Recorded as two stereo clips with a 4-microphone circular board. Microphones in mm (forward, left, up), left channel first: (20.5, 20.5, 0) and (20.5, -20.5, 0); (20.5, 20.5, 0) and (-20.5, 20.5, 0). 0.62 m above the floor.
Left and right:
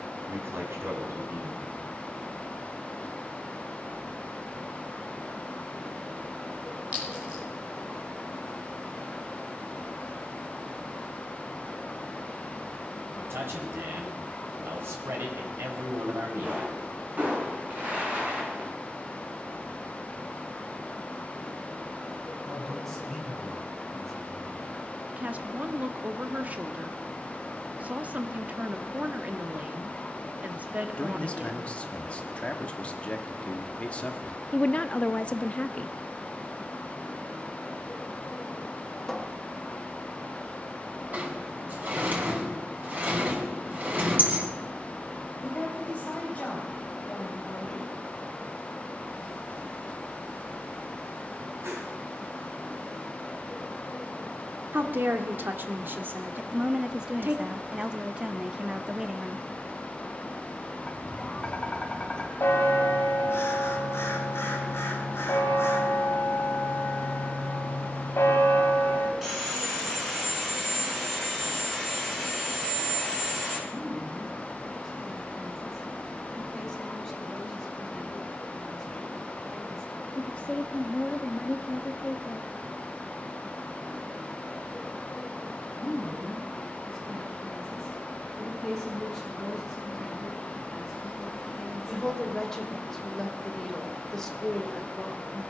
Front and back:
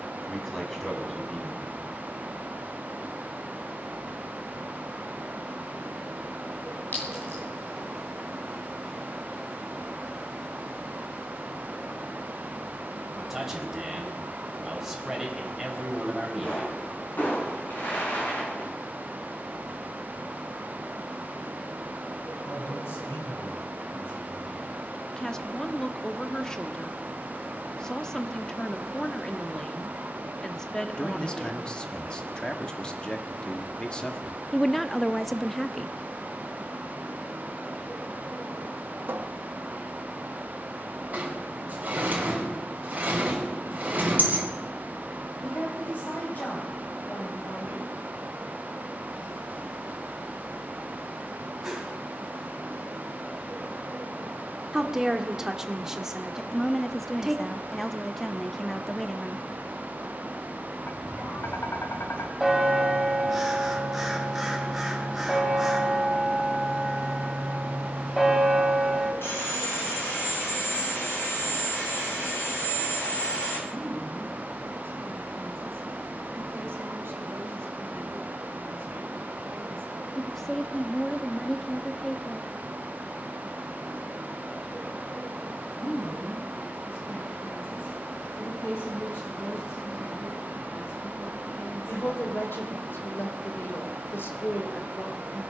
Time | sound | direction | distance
0.2 | a man speaking | 80° right | 4 m
6.9 | a clink | 30° right | 6 m
13.1 | a man speaking | 100° right | 4 m
16.4 | a pop | 35° right | 7.5 m
22.4 | a man speaking | 5° left | 7 m
25.1 | a woman speaking | 65° right | 1.1 m
31.0 | a man speaking | 55° left | 1.5 m
34.5 | a woman speaking | 80° left | 0.6 m
39.1 | a cupboard door | 175° left | 0.7 m
41.1 | a sliding door | 135° right | 4 m
45.4 | a woman speaking | 30° left | 4 m
51.6 | a whoosh | 105° right | 4.5 m
54.7 | a woman speaking | 105° right | 1.4 m
56.4 | a woman speaking | 75° right | 0.5 m
60.9 | tapping | 25° left | 1.6 m
62.4 | a bell | 95° left | 3.5 m
69.2 | sawing | 5° right | 7 m
73.7 | a woman speaking | straight behind | 2.5 m
80.2 | a woman speaking | 75° left | 0.8 m
85.8 | a woman speaking | 5° right | 5.5 m
91.9 | a woman speaking | 15° left | 2.5 m